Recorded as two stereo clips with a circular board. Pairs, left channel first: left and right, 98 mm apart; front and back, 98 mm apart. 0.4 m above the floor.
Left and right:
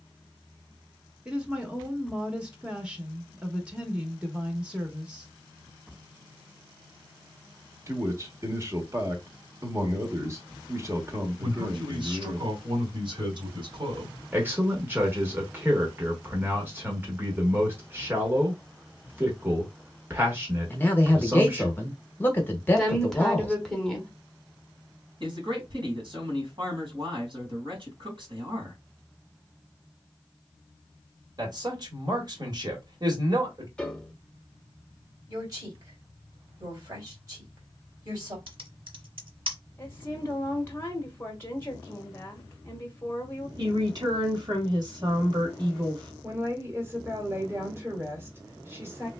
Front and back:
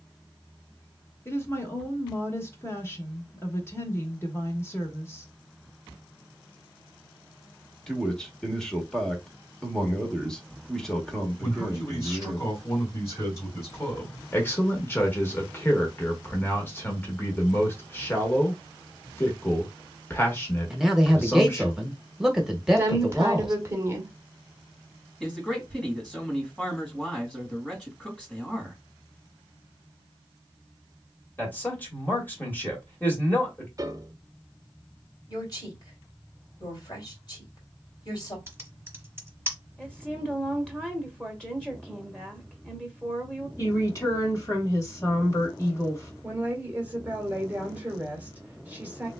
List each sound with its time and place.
1.2 s a woman speaking: 20° right, 1.1 m
7.9 s a man speaking: 75° right, 1.0 m
11.4 s a man speaking: 55° right, 2 m
14.3 s a man speaking: 45° right, 0.9 m
20.7 s a man speaking: 100° left, 0.9 m
22.8 s a woman speaking: 175° left, 1.3 m
25.2 s a man speaking: 80° right, 2 m
31.4 s a man speaking: 65° right, 1.6 m
33.8 s a piano: 165° left, 0.6 m
35.3 s a woman speaking: 45° right, 2.5 m
38.5 s typing on a keyboard: 115° right, 0.9 m
39.8 s a woman speaking: 70° left, 0.9 m
43.6 s a woman speaking: 55° right, 1.7 m
46.2 s a woman speaking: 125° right, 1.4 m